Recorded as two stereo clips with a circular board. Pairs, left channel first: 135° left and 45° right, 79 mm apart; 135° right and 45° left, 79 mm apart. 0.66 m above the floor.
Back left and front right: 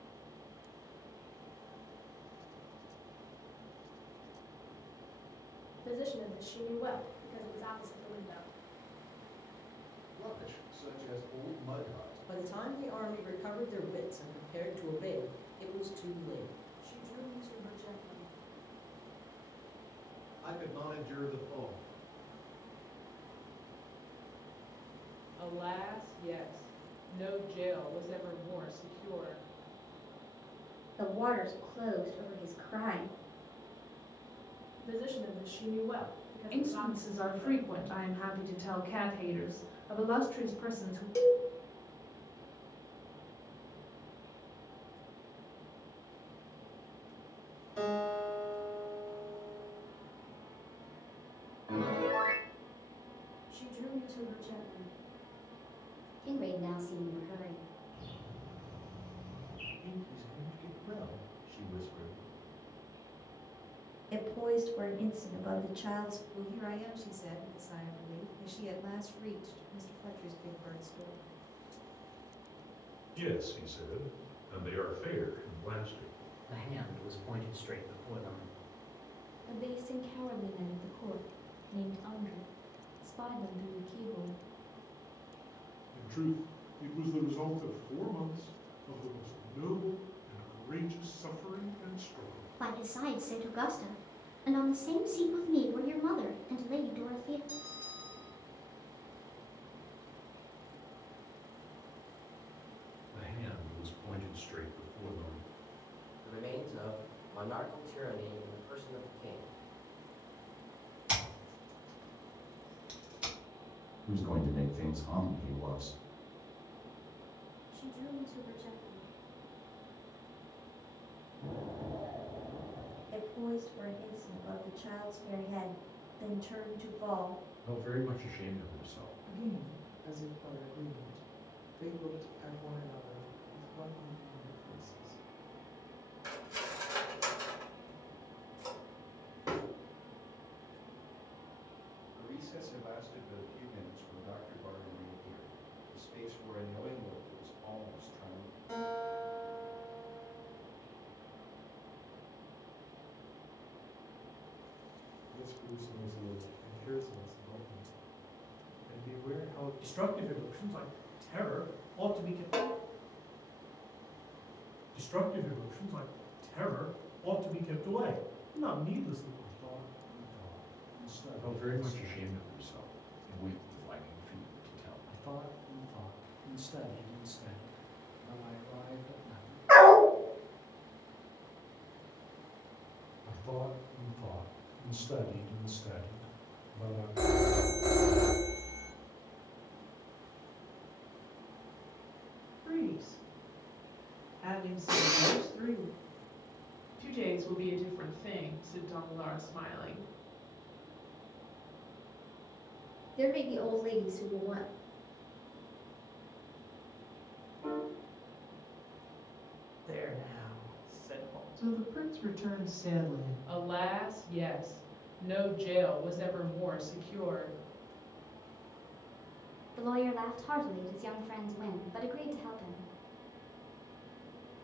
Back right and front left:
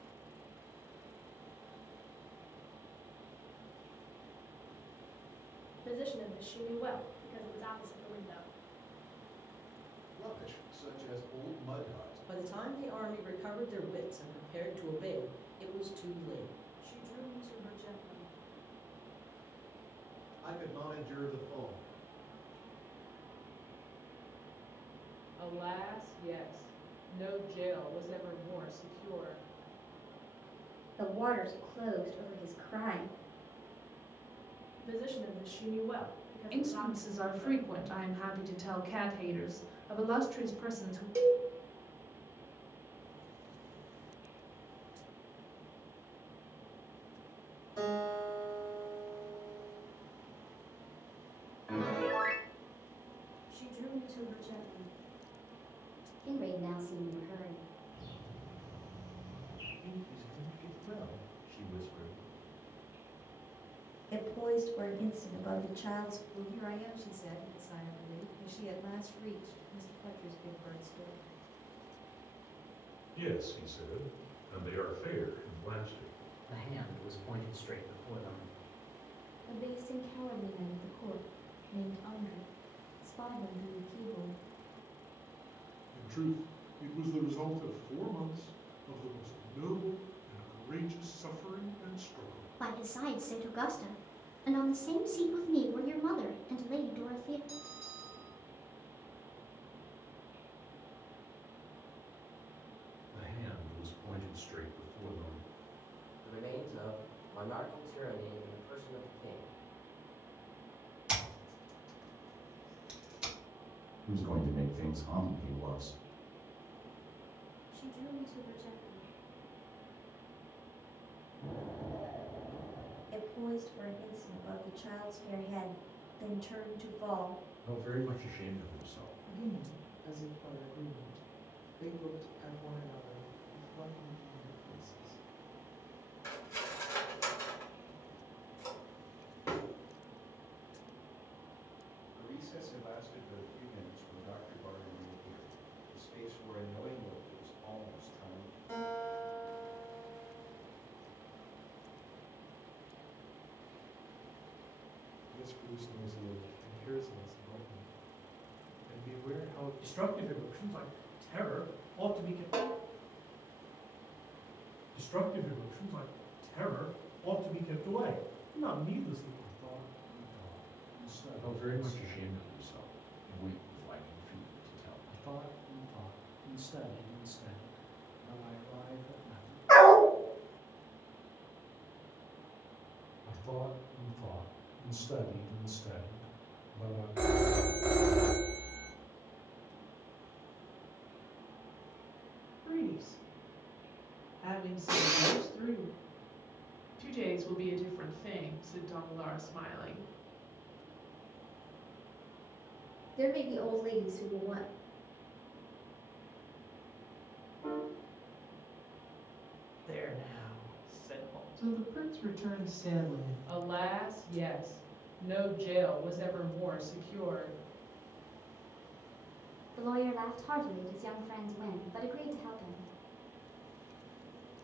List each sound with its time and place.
5.8 s a woman speaking: 160° left, 0.7 m
10.2 s a man speaking: 40° right, 0.8 m
12.3 s a woman speaking: 110° left, 0.7 m
16.8 s a woman speaking: 70° right, 1.0 m
20.4 s a man speaking: 10° left, 1.5 m
25.4 s a woman speaking: 25° left, 0.9 m
31.0 s a woman speaking: straight ahead, 1.2 m
34.8 s a woman speaking: 65° right, 1.0 m
36.5 s a woman speaking: 125° left, 0.7 m
41.1 s a cowbell: 95° left, 0.5 m
47.8 s a guitar: 150° right, 1.9 m
51.7 s a piano: 50° right, 0.5 m
53.5 s a woman speaking: 15° left, 1.3 m
56.2 s a woman speaking: 45° left, 0.8 m
57.9 s a bird: 150° right, 0.7 m
59.8 s a man speaking: 85° right, 1.6 m
64.1 s a woman speaking: 120° right, 0.5 m
66.3 s a woman speaking: 135° right, 0.7 m
73.1 s a man speaking: 150° right, 1.7 m
76.5 s a man speaking: 115° right, 1.6 m
79.5 s a woman speaking: 120° right, 0.6 m
85.9 s a man speaking: 115° left, 0.5 m
92.6 s a woman speaking: 95° right, 0.5 m
97.5 s a bell: 100° right, 1.5 m
103.1 s a man speaking: 60° left, 1.1 m
106.2 s a man speaking: 115° right, 1.8 m
111.1 s scissors: 5° right, 1.1 m
114.1 s a man speaking: 30° left, 1.4 m
117.7 s a woman speaking: 115° right, 1.9 m
121.4 s an explosion: 75° right, 0.8 m
123.1 s a woman speaking: 50° right, 1.3 m
127.6 s a man speaking: 80° left, 1.6 m
129.2 s a woman speaking: 90° right, 1.6 m
136.2 s cutlery clinking: 85° right, 1.1 m
142.2 s a man speaking: 90° right, 1.4 m
148.7 s a guitar: straight behind, 1.1 m
155.3 s a man speaking: 135° left, 0.5 m
159.8 s a man speaking: 25° left, 0.9 m
162.5 s a snare drum: 40° left, 1.3 m
164.9 s a man speaking: 135° right, 1.6 m
169.4 s a man speaking: 15° left, 0.7 m
171.4 s a man speaking: 115° right, 1.3 m
175.1 s a man speaking: 15° left, 0.6 m
179.7 s a dog barking: 105° right, 1.1 m
183.2 s a man speaking: 165° right, 0.8 m
187.2 s a phone ringing: 20° right, 0.7 m
192.7 s a woman speaking: 115° right, 1.8 m
194.9 s a drill: straight ahead, 0.7 m
197.0 s a woman speaking: 160° left, 0.9 m
203.2 s a woman speaking: 30° left, 1.1 m
207.6 s a piano: 115° right, 1.5 m
209.9 s a man speaking: 70° right, 0.5 m
211.6 s a woman speaking: 5° left, 1.7 m
213.5 s a woman speaking: 25° left, 0.7 m
219.8 s a woman speaking: 30° left, 0.9 m